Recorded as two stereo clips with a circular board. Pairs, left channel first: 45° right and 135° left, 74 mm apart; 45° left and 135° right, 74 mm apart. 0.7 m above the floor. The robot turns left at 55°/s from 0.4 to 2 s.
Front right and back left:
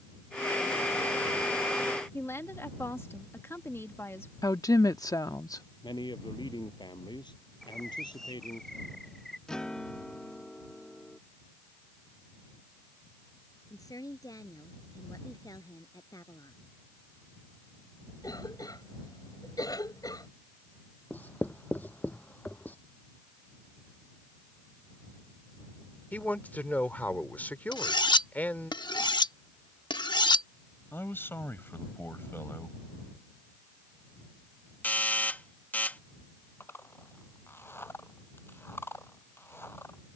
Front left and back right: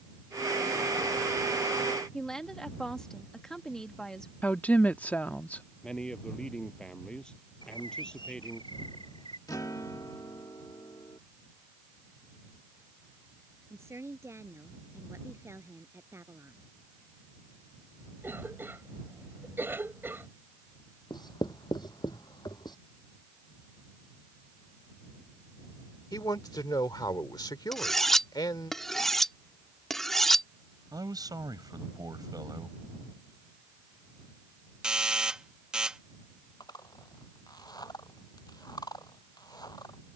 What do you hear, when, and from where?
2.1 s a woman speaking: 35° right
4.4 s a woman speaking: 25° right
5.8 s a man speaking: 35° right
7.6 s a bird: 40° left
9.5 s a guitar: 35° left
13.7 s a woman speaking: 80° right
18.2 s a cough: 75° right
21.1 s writing: 25° left
26.1 s a man speaking: 20° left
27.7 s cutlery clinking: 40° right
30.9 s a man speaking: 105° right
34.8 s a doorbell: 70° right
36.6 s a zipper: 15° left